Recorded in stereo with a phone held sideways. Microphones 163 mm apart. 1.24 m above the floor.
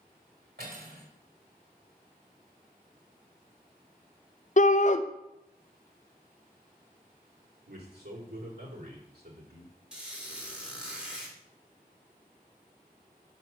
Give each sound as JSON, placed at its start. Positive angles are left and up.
{"t": 0.6, "sound": "cutlery clinking", "side_deg": -75, "distance_m": 3.0}
{"t": 4.6, "sound": "a shout", "side_deg": 50, "distance_m": 0.5}
{"t": 7.7, "sound": "a man speaking", "side_deg": -90, "distance_m": 3.0}
{"t": 9.9, "sound": "a squeak", "side_deg": -5, "distance_m": 2.0}